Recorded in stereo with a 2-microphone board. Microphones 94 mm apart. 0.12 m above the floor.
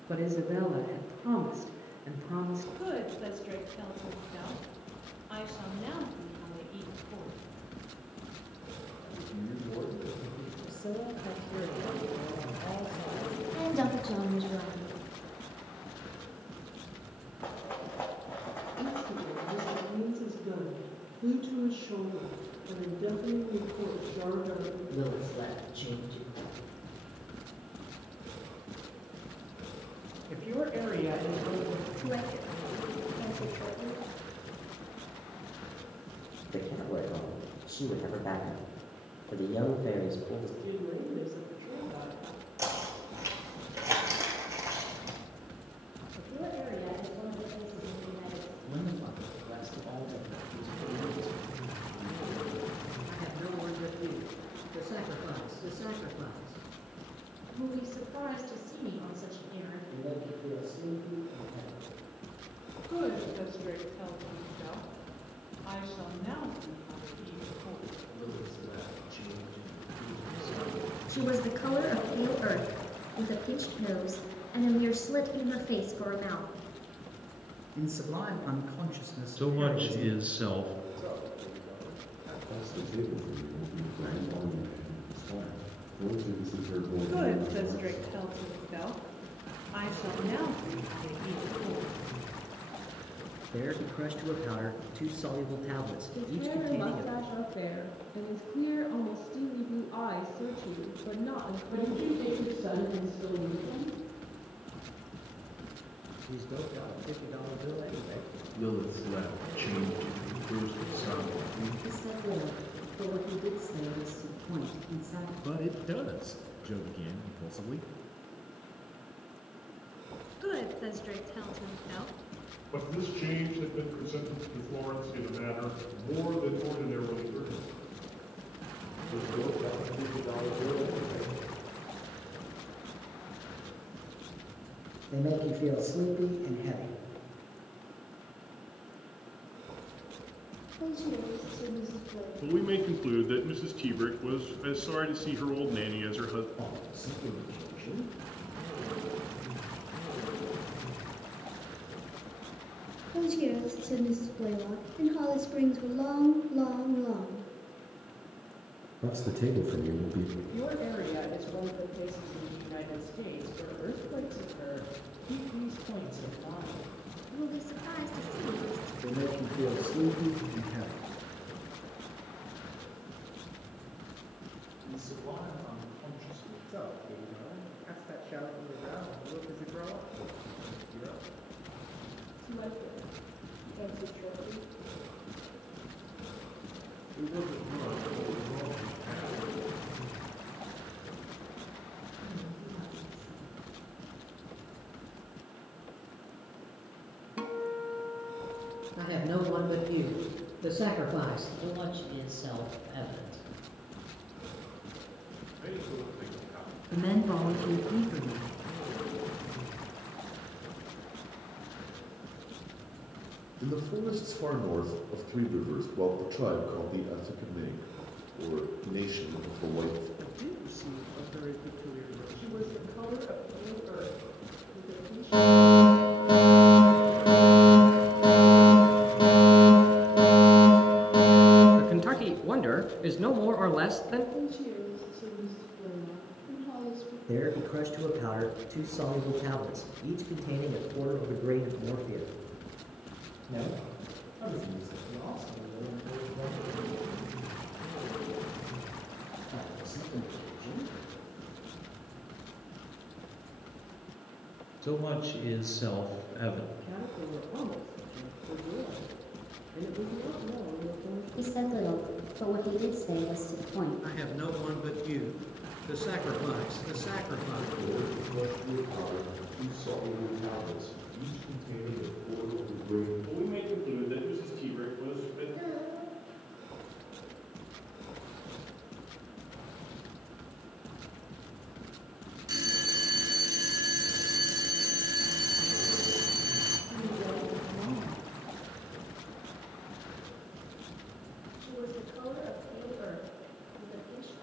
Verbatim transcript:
But Isabella had promised, and promised. Good, Lestrade tells himself. I shall now see how they eat forth. Priscilla had heard on all sides. And Uncle John was right. Instantly, Mister Haynes' gun flew to his shoulder, and a deafening report jarred out. Lilith's left changing. If your area is corrected, the cat were gone. She would have her back up. For the young fairies pulled us. If your area is one of the places in the United States. Lindenbach request all the countries I have no word but you. The sacrifice, the sacrifice. Who will be surprised to see me on such an errand? And then you feel sleepy and happy. Good, Lestrade tells himself. I shall now see how they eat forth. Lilith's laugh changed. She was the color of pale earth, with a pinched nose and a mere slit in her face for a mouth. In sublime unconsciousness, so much is self. Good, Lestrade tells himself. I shall now see how they eat forth. There he crushed to a powder two soluble tablets, his each containing a mustache are fair, and his clear, almost steely blue eyes search you, but not unclean. Did you take your son and still need him? He's doped out a fifty dollar bill anyway. Lilith's laugh changed into a burst of sobbing. He said little, but what he did say was to the point and savage. But it does, Joe began impulsively. Good, Lestrade tells himself. But this change had been presented to Florence in a manner more than ordinarily earnest. This goes down a fifty dollar bill anyway. They make you feel sleepy and heavy. But we may conclude that Missus Tebrick was as sorry to see her old nanny as her husband. On the second occasion, those years, said Missus Blaylock, in Holly Springs were long, long, long. Across the table from you will be... If your area is one of the places in the United States where earthquakes occur, keep these points in mind. You will be surprised to see on such... They make you feel sleepy and heavy. In sublime unconsciousness. So, baby darling, that's that shadow from the ground. Look as you grow up. You're up. To my friend, answered shortly. It wasn't much, but it was all she had. I have no one but you. The sacrifice. So much is self-evident. The men volunteered eagerly. In the forests far north of Three Rivers dwelt the tribe called the Atacamaig, or Nation of the White. I did receive a very peculiar note. She was the color of pale earth, with a fish. The Kentucky Wonder is no more or less than... There he crushed to a powder two soluble tablets, each containing a quarter of a grain of morphia. No, I refuse. You also know on the second occasion. So much is self-evident. Caterpillar almost jumped for joy, and it was not long before... He said little, but what he did say was to the point. I have no one but you. The sacrifice, the sacrifice. There he crushed to a powder two soluble tablets, each containing a quarter of a grain. But we may conclude that Missus Tebrick was... She was the color of pale earth, with a pitch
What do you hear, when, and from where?
0.1 s a woman speaking: 30° right (ahead or behind), 2 m
2.8 s a woman speaking: 10° right (ahead or behind), 3 m
9.0 s a man speaking: 50° left (ahead or behind), 3 m
10.6 s a woman speaking: 45° left (ahead or behind), 1.9 m
13.5 s a woman speaking: centre (ahead or behind), 4 m
17.4 s a rattle: 25° left (ahead or behind), 3.5 m
18.8 s a woman speaking: 65° right (ahead or behind), 4.5 m
24.9 s a man speaking: 75° left (ahead or behind), 4 m
26.3 s a whoosh: 55° left (ahead or behind), 6 m
30.3 s a woman speaking: 20° right (ahead or behind), 3 m
32.0 s a woman speaking: 25° left (ahead or behind), 2 m
36.5 s a man speaking: 40° left (ahead or behind), 3 m
40.6 s a woman speaking: 45° right (ahead or behind), 2.5 m
42.6 s knocking: 35° right (ahead or behind), 2 m
46.2 s a woman speaking: 40° right (ahead or behind), 3.5 m
48.6 s a man speaking: 60° right (ahead or behind), 4.5 m
53.1 s a man speaking: 35° right (ahead or behind), 1.8 m
57.5 s a woman speaking: 45° right (ahead or behind), 5 m
59.9 s a man speaking: 70° right (ahead or behind), 6.5 m
62.9 s a woman speaking: 10° left (ahead or behind), 4 m
68.1 s a man speaking: 50° left (ahead or behind), 5 m
71.1 s a woman speaking: 35° left (ahead or behind), 1.7 m
77.8 s a man speaking: 30° right (ahead or behind), 2 m
79.4 s a man speaking: 15° right (ahead or behind), 1.5 m
81.0 s a man speaking: 40° right (ahead or behind), 2 m
82.5 s a man speaking: 40° right (ahead or behind), 3 m
87.1 s a woman speaking: 25° right (ahead or behind), 2 m
93.5 s a man speaking: 10° right (ahead or behind), 1.5 m
96.2 s a woman speaking: 45° left (ahead or behind), 1.5 m
101.7 s a woman speaking: 60° right (ahead or behind), 5.5 m
106.3 s a man speaking: 45° right (ahead or behind), 2.0 m
108.5 s a man speaking: 20° left (ahead or behind), 3 m
111.8 s a woman speaking: 30° right (ahead or behind), 2 m
115.4 s a man speaking: 5° left (ahead or behind), 1.1 m
120.4 s a woman speaking: 5° left (ahead or behind), 1.4 m
122.7 s a man speaking: 25° left (ahead or behind), 6.5 m
129.1 s a man speaking: 45° left (ahead or behind), 6 m
135.1 s a man speaking: 30° right (ahead or behind), 2.5 m
140.8 s a woman speaking: 40° left (ahead or behind), 4 m
142.4 s a man speaking: 10° right (ahead or behind), 1.1 m
146.6 s a man speaking: 15° left (ahead or behind), 2 m
153.1 s a woman speaking: 10° right (ahead or behind), 1.9 m
159.0 s a man speaking: 25° right (ahead or behind), 1.5 m
160.4 s a woman speaking: 45° left (ahead or behind), 4 m
167.3 s a woman speaking: 35° left (ahead or behind), 1.3 m
169.0 s a man speaking: 15° right (ahead or behind), 1.3 m
174.8 s a man speaking: 50° right (ahead or behind), 5.5 m
176.7 s a man speaking: 10° right (ahead or behind), 1.6 m
182.4 s a woman speaking: 70° left (ahead or behind), 7 m
187.2 s a man speaking: 20° right (ahead or behind), 1.4 m
192.2 s a woman speaking: 60° right (ahead or behind), 3.5 m
197.4 s a guitar: 15° right (ahead or behind), 1.0 m
199.0 s a man speaking: 55° right (ahead or behind), 1.9 m
201.6 s a man speaking: 60° right (ahead or behind), 3 m
205.6 s a man speaking: 15° right (ahead or behind), 5.5 m
206.9 s a woman speaking: 20° left (ahead or behind), 1.5 m
213.6 s a man speaking: 45° right (ahead or behind), 2 m
220.2 s a woman speaking: 30° right (ahead or behind), 1.4 m
222.3 s a woman speaking: 30° right (ahead or behind), 4.5 m
225.3 s a fire alarm: 60° left (ahead or behind), 5 m
231.8 s a man speaking: 5° right (ahead or behind), 1.1 m
234.3 s a woman speaking: 15° left (ahead or behind), 3.5 m
237.3 s a man speaking: 35° right (ahead or behind), 2.0 m
243.5 s a man speaking: 40° right (ahead or behind), 4 m
245.1 s a man speaking: 60° right (ahead or behind), 4 m
249.5 s a man speaking: 50° left (ahead or behind), 2 m
254.8 s a man speaking: 35° left (ahead or behind), 1.9 m
256.7 s a woman speaking: 35° right (ahead or behind), 1.8 m
261.4 s a woman speaking: 40° left (ahead or behind), 4 m
264.0 s a man speaking: 10° left (ahead or behind), 1.9 m
267.8 s a man speaking: 65° right (ahead or behind), 5.5 m
273.2 s a man speaking: 40° right (ahead or behind), 6.5 m
275.6 s a child speaking: 50° right (ahead or behind), 1.6 m
282.5 s a bell: 40° right (ahead or behind), 1.0 m
286.9 s a woman speaking: 50° right (ahead or behind), 2.5 m
291.6 s a woman speaking: 45° right (ahead or behind), 4 m